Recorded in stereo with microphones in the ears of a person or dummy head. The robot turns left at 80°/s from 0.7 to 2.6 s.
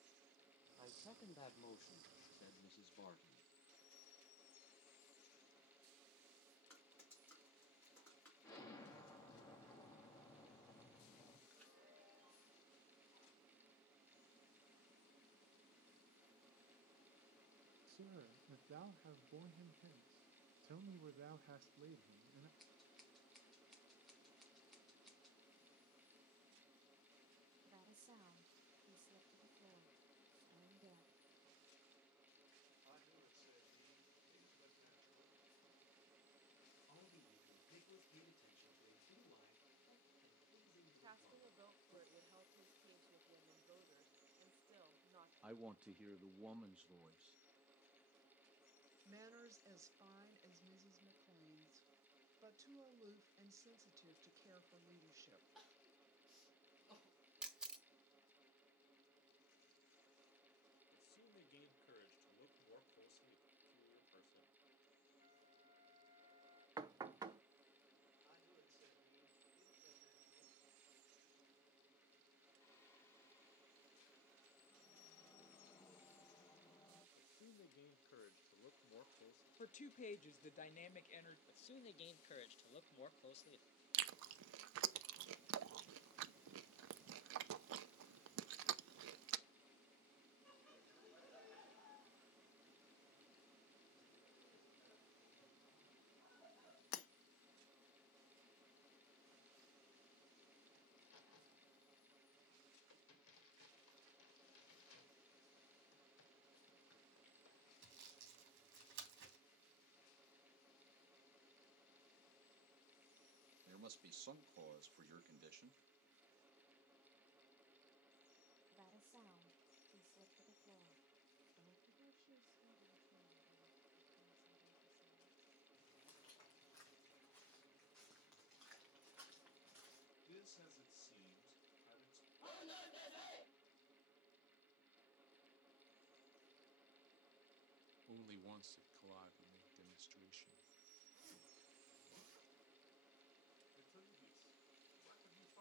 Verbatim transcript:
I second that motion, said Missus Barton. Sir, if thou have borne him hence, tell me where thou hast laid him, and I... Without a sound, he slipped to the floor, stone dead. I knew it, said he. Things but natural. All the evening, Piglet's meditation gave new life and pleasing to casting a vote for it would help his case with the young voters, and still not... I want to hear the woman's voice. Manners as fine as Missus McLean's, but too aloof and sensitive to care for leadership. It soon regained courage to look more closely at the peculiar person. I knew it, said he. Soon they gained courage to look more closely. For two pages, the dynamic energy. But soon they gained courage to look more closely. There must be some cause for your condition. Without a sound, he slipped to the floor. This, as it seems, had its... Only once did Clive make demonstration.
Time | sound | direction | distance
0.8 | a man speaking | 150° right | 0.9 m
6.7 | typing on a keyboard | 5° left (ahead or behind) | 5 m
8.4 | an explosion | 10° left (ahead or behind) | 2 m
11.5 | a chime | 5° left (ahead or behind) | 3.5 m
17.9 | a man speaking | 65° right (ahead or behind) | 0.6 m
22.6 | scissors | 5° right (ahead or behind) | 1.5 m
27.6 | a woman speaking | 30° right (ahead or behind) | 1.0 m
32.8 | a man speaking | 35° right (ahead or behind) | 3.5 m
36.9 | a man speaking | 25° left (ahead or behind) | 4.5 m
41.0 | a woman speaking | 35° right (ahead or behind) | 0.7 m
45.4 | a man speaking | 10° right (ahead or behind) | 0.5 m
49.0 | a woman speaking | 15° right (ahead or behind) | 1.1 m
55.5 | crying | 5° right (ahead or behind) | 3 m
57.4 | a camera shutter | centre (ahead or behind) | 1.2 m
60.9 | a man speaking | 50° left (ahead or behind) | 1.5 m
65.2 | a flute | 20° right (ahead or behind) | 4 m
66.8 | knocking | 25° right (ahead or behind) | 0.6 m
68.2 | a man speaking | 25° right (ahead or behind) | 4 m
72.6 | singing | 20° left (ahead or behind) | 1.2 m
77.2 | a man speaking | 55° left (ahead or behind) | 0.5 m
79.6 | a woman speaking | 30° left (ahead or behind) | 0.7 m
81.5 | a man speaking | 40° left (ahead or behind) | 0.6 m
83.9 | chewing | 75° right (ahead or behind) | 0.6 m
90.5 | laughter | centre (ahead or behind) | 6 m
96.9 | breaking glass | 65° left (ahead or behind) | 1.2 m
100.9 | a crack | 65° left (ahead or behind) | 3 m
107.8 | sawing | 70° right (ahead or behind) | 2.5 m
113.7 | a man speaking | 60° right (ahead or behind) | 1.2 m
118.7 | a woman speaking | 15° right (ahead or behind) | 1.0 m
121.9 | a woman speaking | 45° right (ahead or behind) | 2 m
125.7 | footsteps | 25° left (ahead or behind) | 3 m
130.3 | a man speaking | 30° left (ahead or behind) | 4 m
132.4 | a shout | 20° left (ahead or behind) | 3 m
138.1 | a man speaking | 80° right | 0.8 m
141.1 | a zipper | 55° right (ahead or behind) | 2 m
143.8 | a man speaking | 25° left (ahead or behind) | 4 m